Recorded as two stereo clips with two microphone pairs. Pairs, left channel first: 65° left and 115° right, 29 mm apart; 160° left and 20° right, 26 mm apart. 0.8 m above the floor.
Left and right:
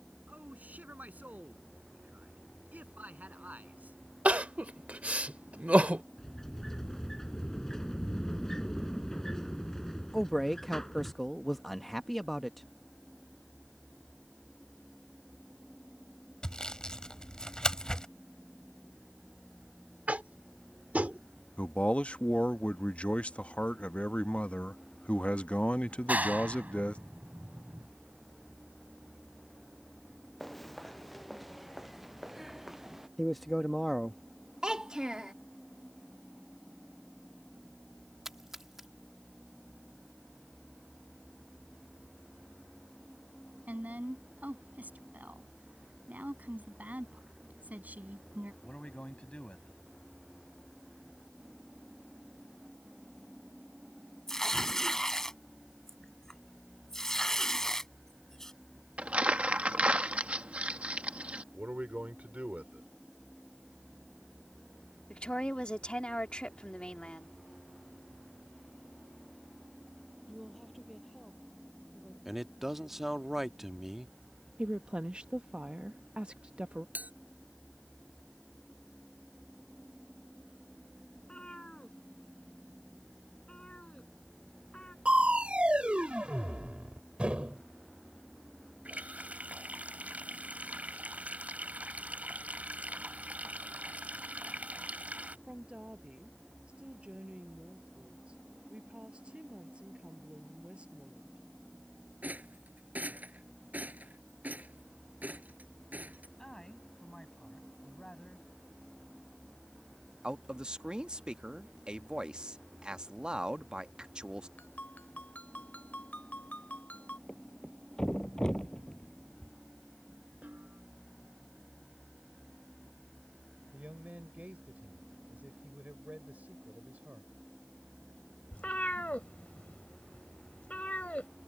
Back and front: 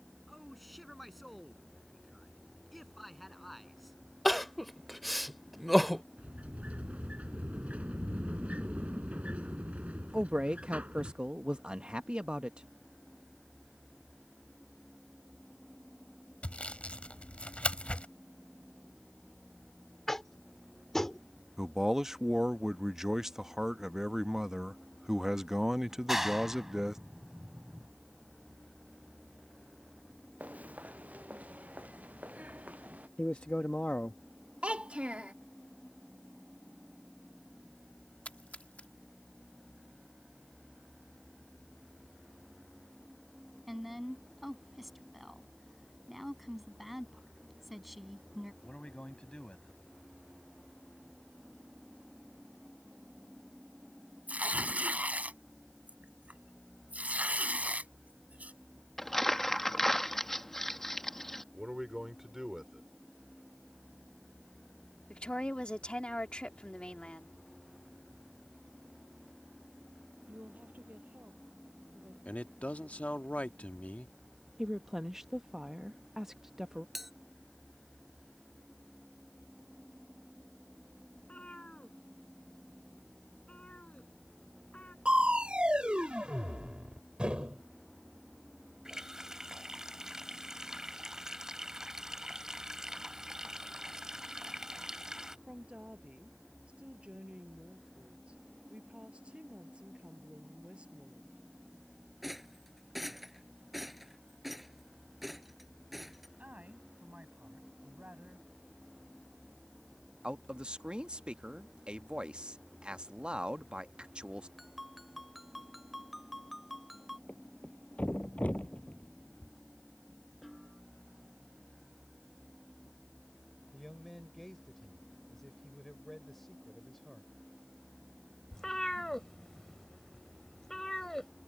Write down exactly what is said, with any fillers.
Oh, shiver my soul, he cried. If I had eyes. No. Oberyn, Count Erskine, was unhappy about it. To abolish war would rejoice the heart of every mother who has gone into the jaws of death. He was to go tomorrow. Enter. And then, oh, Mister Bell. Now comes the bad part, said she. What are we going to do with it? What are we going to do with it? Victoria was a ten-hour trip from the mainland. You will have to get help. And it doesn't sound right to me. He replenished the fire, asked Duffer. From Derby, still journeying northwards, we passed two months in Cumberland and Westmoreland. I, for my part, would rather... Out of the screen speaker, a voice, as loud by actual... The young man gazed at him, as if he would have read the secret of his heart.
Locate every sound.
0.3 s a man speaking: 115° right
4.2 s crying: 115° right
6.2 s a sliding door: 5° right
10.1 s a man speaking: 15° right
16.4 s sawing: 130° left
20.1 s tapping: 125° right
21.6 s a man speaking: 45° left
26.1 s a clap: 100° right
30.4 s footsteps: 15° right; by 33.1 s 35° right
33.2 s a man speaking: 155° left
34.6 s a child speaking: 55° right
38.2 s a splash: 175° left
43.7 s a woman speaking: 110° right
48.6 s a man speaking: 115° left
54.3 s tearing paper: 5° right
59.0 s crumpling: 120° right
61.5 s a man speaking: 95° right
65.1 s a woman speaking: 115° left
70.3 s a woman speaking: 20° right
72.2 s a man speaking: 170° left
74.6 s a woman speaking: 85° right
77.0 s a bell: 105° right
81.2 s a cat meowing: 125° left
85.0 s crushing: 70° right
88.8 s a running tap: 90° right
95.5 s a woman speaking: 65° right
102.2 s a rattle: 110° right
106.4 s a man speaking: straight ahead
110.2 s a man speaking: 60° right
114.6 s a ringtone: 65° left
117.3 s a thud: 135° left
120.4 s a snare drum: 110° right
123.7 s a man speaking: 120° right
128.5 s a cat meowing: 90° left